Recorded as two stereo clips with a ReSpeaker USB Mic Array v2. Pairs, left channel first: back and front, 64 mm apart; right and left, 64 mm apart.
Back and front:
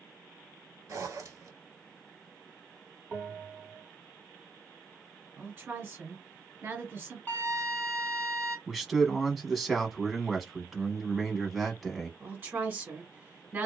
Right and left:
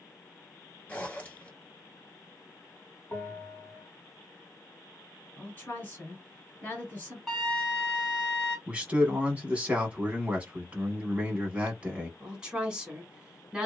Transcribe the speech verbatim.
I'll try, sir. Now that there's some... We stood on to the southward and westward during the remainder of that day. I'll try, sir.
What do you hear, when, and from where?
0.9 s a zipper: 25° right, 0.9 m
3.1 s a bell: 65° right, 1.5 m
5.4 s a woman speaking: 40° right, 1.6 m
7.3 s a flute: 175° right, 1.9 m
8.7 s a man speaking: 90° left, 1.0 m
12.2 s a woman speaking: 30° left, 1.3 m